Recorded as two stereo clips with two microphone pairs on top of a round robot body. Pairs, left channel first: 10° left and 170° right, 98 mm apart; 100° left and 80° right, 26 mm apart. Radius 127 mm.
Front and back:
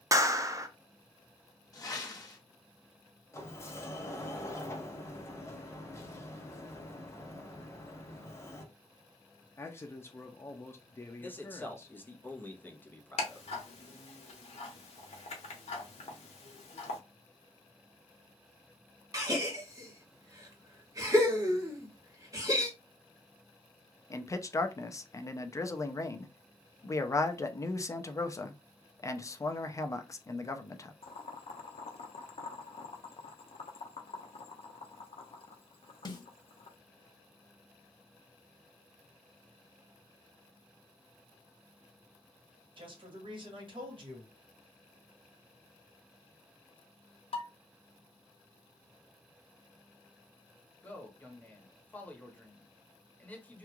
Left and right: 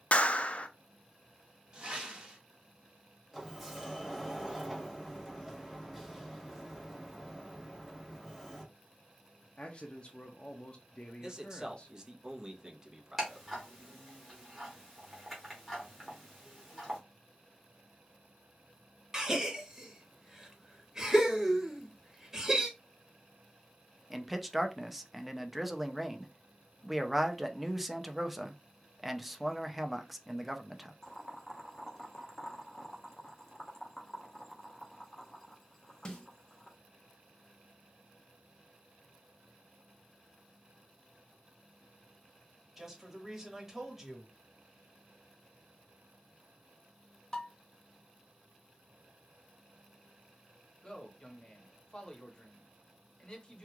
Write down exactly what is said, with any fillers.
Accidents were of almost daily occurrence. This itself is the only thing to be proud of. In pitch darkness and in a drizzling rain, we arrived at New Santa Rosa and swung our hammocks in the government house. Just for the reason I told you. Go, young man, follow your dream. And if you do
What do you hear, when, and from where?
0.1 s a clap: 140° left, 0.5 m
1.7 s a whoosh: 35° right, 1.6 m
3.3 s a sliding door: 10° right, 1.1 m
9.6 s a man speaking: 65° left, 0.6 m
11.2 s a man speaking: 50° right, 1.0 m
13.2 s ticking: 10° left, 0.9 m
19.1 s a gasp: 135° right, 1.5 m
24.1 s a man speaking: 10° right, 0.6 m
31.0 s boiling: 30° left, 0.6 m
36.0 s a snare drum: 50° left, 1.0 m
42.8 s a man speaking: 150° right, 1.6 m
47.3 s dishes clattering: 35° left, 0.9 m
50.8 s a man speaking: 75° left, 1.2 m